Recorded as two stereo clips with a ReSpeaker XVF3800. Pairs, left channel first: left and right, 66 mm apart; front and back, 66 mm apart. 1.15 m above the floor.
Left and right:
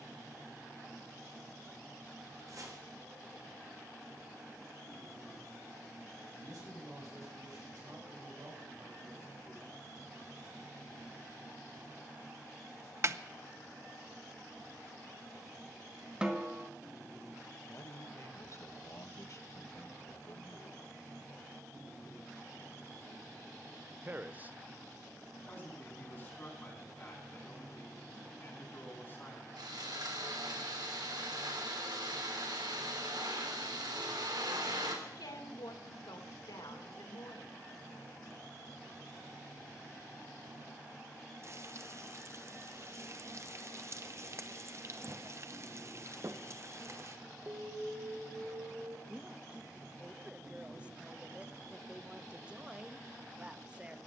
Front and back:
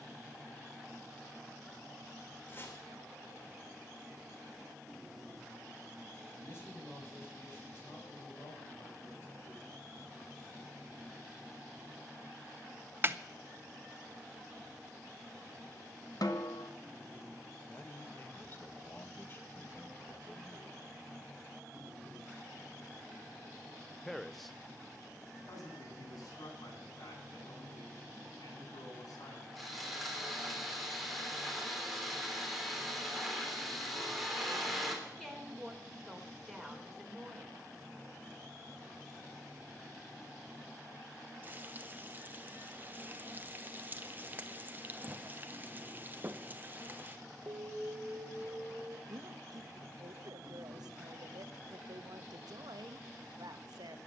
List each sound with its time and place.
2.5 s a whoosh: 55° right, 3.5 m
6.3 s a man speaking: 55° right, 8 m
13.0 s a snare drum: 130° right, 0.6 m
16.2 s a snare drum: 15° right, 1.5 m
17.7 s a man speaking: 50° left, 1.6 m
24.0 s a man speaking: 85° right, 0.6 m
25.5 s a man speaking: 25° left, 9 m
29.6 s sawing: 90° right, 3 m
35.0 s a woman speaking: 85° left, 3.5 m
41.4 s frying: 125° right, 0.9 m
47.5 s an alarm: 140° right, 1.6 m
49.1 s a woman speaking: 165° right, 1.1 m